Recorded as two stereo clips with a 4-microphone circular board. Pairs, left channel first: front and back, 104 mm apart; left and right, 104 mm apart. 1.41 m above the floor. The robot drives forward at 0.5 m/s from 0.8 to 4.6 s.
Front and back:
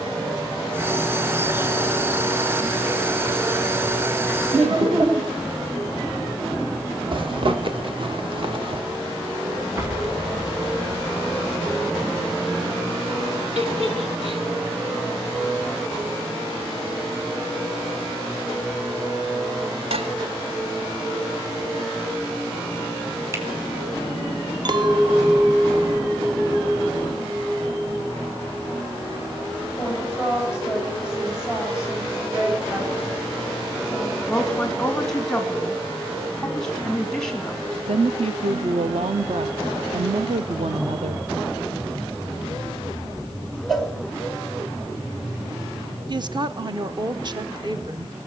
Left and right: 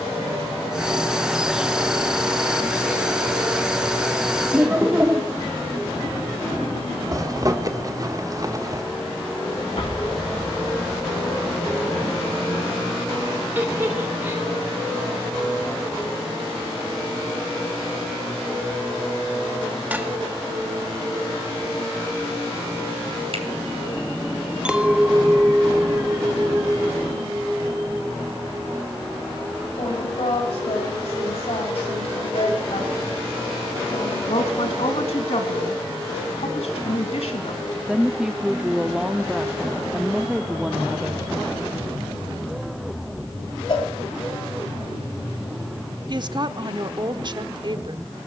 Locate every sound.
4.5 s laughter: 160° right, 1.3 m
7.1 s a zipper: 145° right, 1.4 m
9.8 s an explosion: 115° left, 2.5 m
13.6 s a giggle: 160° right, 2.5 m
19.9 s dishes clattering: 165° right, 1.3 m
23.3 s a finger snap: 120° right, 2.5 m
24.6 s a clink: 170° right, 1.0 m
29.8 s a woman speaking: 100° left, 8 m
34.3 s a woman speaking: 85° left, 2.5 m
37.9 s a woman speaking: 175° right, 0.5 m
43.7 s a cowbell: 85° left, 1.9 m
46.1 s a woman speaking: 135° right, 0.9 m